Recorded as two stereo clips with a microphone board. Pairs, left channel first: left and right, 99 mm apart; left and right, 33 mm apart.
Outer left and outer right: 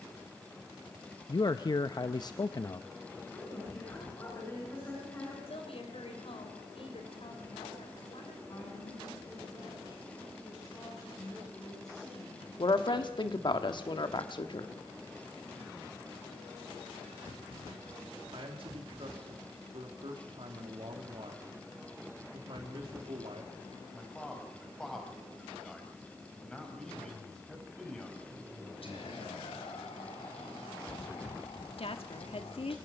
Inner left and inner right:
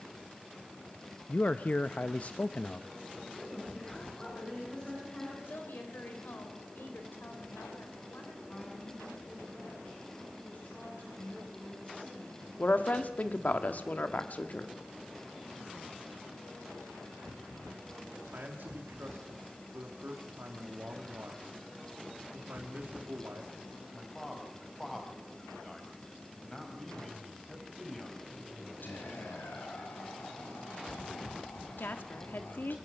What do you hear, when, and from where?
1.3 s a man speaking: 45° left (ahead or behind), 0.5 m
3.3 s a woman speaking: 25° left (ahead or behind), 8 m
5.5 s a woman speaking: 70° left (ahead or behind), 3.5 m
8.5 s a woman speaking: 45° left (ahead or behind), 7 m
12.6 s a woman speaking: 50° left (ahead or behind), 1.4 m
18.3 s a man speaking: 65° right (ahead or behind), 2 m
23.9 s a man speaking: 5° left (ahead or behind), 4.5 m
28.8 s whispering: 70° left (ahead or behind), 4.5 m
31.8 s a woman speaking: 75° left (ahead or behind), 1.4 m